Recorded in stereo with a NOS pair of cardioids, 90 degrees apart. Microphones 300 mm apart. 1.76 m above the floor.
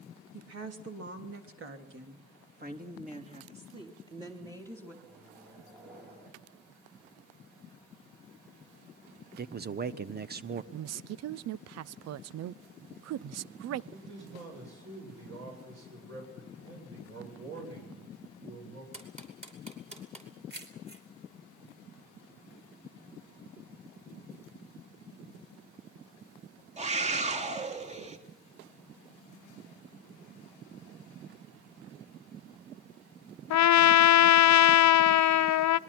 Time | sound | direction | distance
0.3 | a woman speaking | 60° right | 3 m
5.0 | a microwave | 35° right | 9 m
9.4 | a man speaking | 35° right | 0.8 m
10.7 | a woman speaking | 60° right | 0.5 m
13.9 | a man speaking | 40° right | 8 m
18.9 | ticking | 20° right | 5.5 m
20.5 | keys jangling | 35° right | 4 m
26.8 | a scream | 25° right | 3 m
33.5 | a trumpet | 65° left | 0.9 m